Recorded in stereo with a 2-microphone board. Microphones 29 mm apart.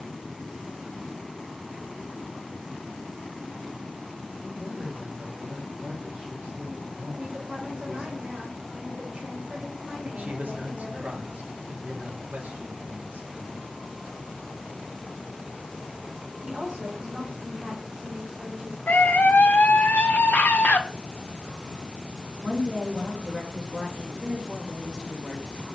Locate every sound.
4.4 s a man speaking: 75° right (ahead or behind), 3.5 m
7.2 s a woman speaking: 40° right (ahead or behind), 2.5 m
10.0 s a man speaking: 60° right (ahead or behind), 1.3 m
16.4 s a woman speaking: 40° right (ahead or behind), 2 m
18.9 s a scream: 65° left (ahead or behind), 0.9 m
22.4 s a woman speaking: 30° right (ahead or behind), 3 m